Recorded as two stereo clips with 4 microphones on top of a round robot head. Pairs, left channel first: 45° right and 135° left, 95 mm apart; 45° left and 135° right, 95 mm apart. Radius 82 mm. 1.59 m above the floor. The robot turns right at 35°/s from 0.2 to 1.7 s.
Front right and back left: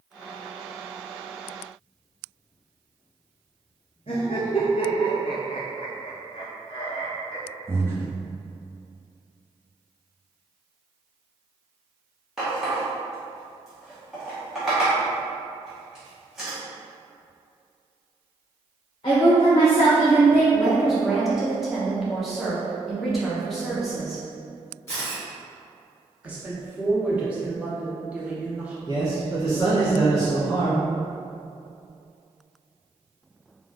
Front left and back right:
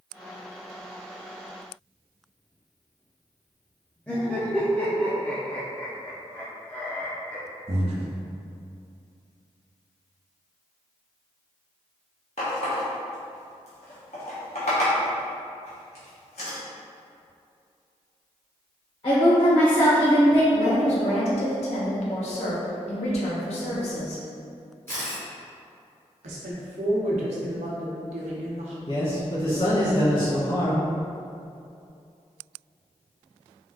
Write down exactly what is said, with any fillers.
I won't let myself even think. Letter was granted to the tenant or serf in return for services. I spent four winters in London living in the... Yes, but the sun has done us no harm.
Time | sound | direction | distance
4.1 | laughter | 30° right | 0.5 m
7.7 | breathing | 160° right | 0.6 m
12.4 | a running tap | 50° left | 1.0 m
19.0 | a woman speaking | 5° left | 0.9 m
20.5 | a woman speaking | 45° left | 1.0 m
24.9 | a camera shutter | 5° right | 1.3 m
26.2 | a woman speaking | 145° right | 0.7 m
28.9 | a man speaking | 10° left | 1.9 m